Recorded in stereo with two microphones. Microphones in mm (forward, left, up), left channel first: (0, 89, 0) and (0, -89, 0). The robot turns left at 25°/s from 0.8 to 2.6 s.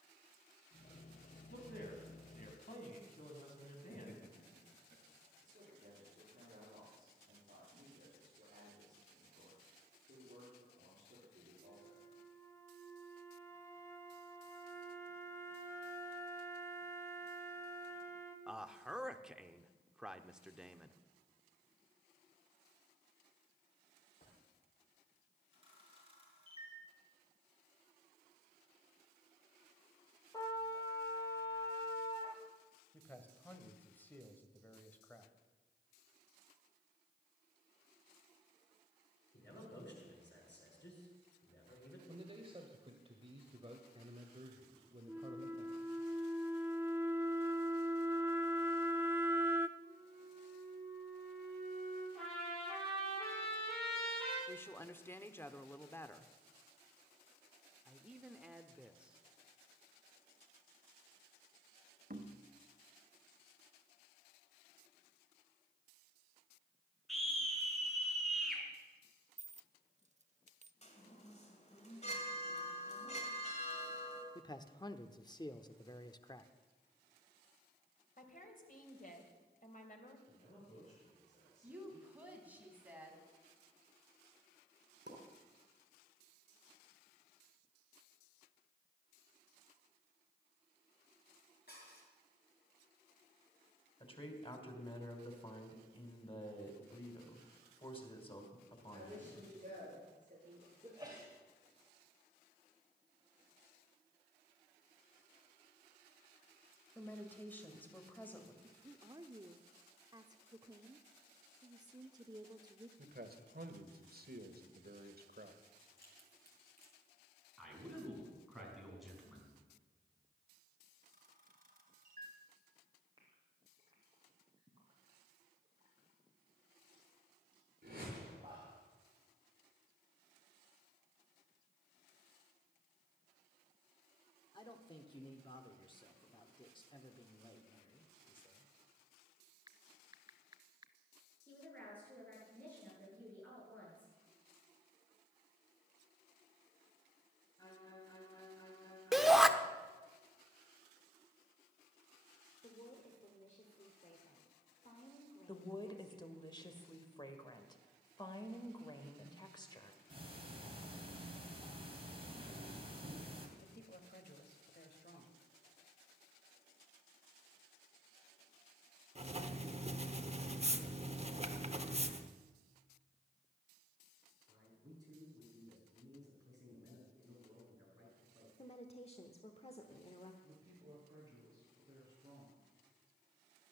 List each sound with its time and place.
1.5 s a man speaking: 70° left (ahead or behind), 4 m; by 4.2 s 45° left (ahead or behind), 4 m
3.9 s laughter: 55° left (ahead or behind), 4 m
5.4 s a man speaking: 50° right (ahead or behind), 9.5 m
11.6 s a flute: 15° left (ahead or behind), 1.2 m
18.5 s a man speaking: 5° right (ahead or behind), 0.7 m
24.2 s a drawer: 50° left (ahead or behind), 5 m
25.5 s a camera shutter: 30° right (ahead or behind), 4.5 m
30.3 s a trumpet: 20° left (ahead or behind), 3.5 m
32.9 s a man speaking: 10° left (ahead or behind), 1.7 m
39.3 s a man speaking: 75° left (ahead or behind), 6.5 m
42.1 s a man speaking: 30° right (ahead or behind), 1.6 m
45.1 s a flute: 10° right (ahead or behind), 0.5 m
49.8 s a flute: 15° right (ahead or behind), 9.5 m
52.1 s a trumpet: centre (ahead or behind), 8.5 m
54.5 s a woman speaking: 15° left (ahead or behind), 0.9 m
57.9 s a man speaking: 5° right (ahead or behind), 0.8 m
62.1 s knocking: 55° right (ahead or behind), 1.2 m
67.1 s a scream: centre (ahead or behind), 5.5 m
69.4 s a dropped coin: 40° right (ahead or behind), 0.6 m
70.8 s a chime: 40° left (ahead or behind), 2.5 m
74.3 s a man speaking: 25° left (ahead or behind), 0.8 m
78.2 s a woman speaking: 50° left (ahead or behind), 2.5 m
80.3 s a man speaking: 40° left (ahead or behind), 7.5 m
81.6 s a woman speaking: 10° right (ahead or behind), 3 m
85.1 s a pop: 70° right (ahead or behind), 3 m
91.7 s dishes clattering: 65° left (ahead or behind), 4.5 m
94.0 s a man speaking: 30° left (ahead or behind), 3 m
98.9 s a woman speaking: 45° right (ahead or behind), 9.5 m
100.8 s a sneeze: 20° right (ahead or behind), 2 m
107.0 s a woman speaking: 10° left (ahead or behind), 2 m
108.6 s a woman speaking: 20° right (ahead or behind), 0.7 m
113.0 s a man speaking: 60° right (ahead or behind), 1.5 m
116.0 s a crack: 55° left (ahead or behind), 4.5 m
117.6 s a man speaking: centre (ahead or behind), 5 m
121.0 s a camera shutter: 50° right (ahead or behind), 1.8 m
123.2 s a gasp: 30° right (ahead or behind), 4 m
127.8 s a whoosh: 55° right (ahead or behind), 7.5 m
134.5 s a man speaking: 25° left (ahead or behind), 1.2 m
139.7 s typing on a keyboard: 20° right (ahead or behind), 0.8 m
141.5 s a woman speaking: 10° left (ahead or behind), 8.5 m
147.6 s a violin: 25° left (ahead or behind), 3 m
149.1 s a shout: centre (ahead or behind), 1.0 m
152.6 s a woman speaking: 45° left (ahead or behind), 1.7 m
155.5 s a woman speaking: 25° left (ahead or behind), 1.7 m
160.1 s ticking: 30° right (ahead or behind), 2.5 m
163.6 s a man speaking: 60° left (ahead or behind), 1.9 m
169.2 s writing: 35° right (ahead or behind), 1.0 m
174.5 s a man speaking: 20° right (ahead or behind), 6.5 m
178.6 s a woman speaking: 35° left (ahead or behind), 1.0 m
180.4 s a man speaking: 20° right (ahead or behind), 8 m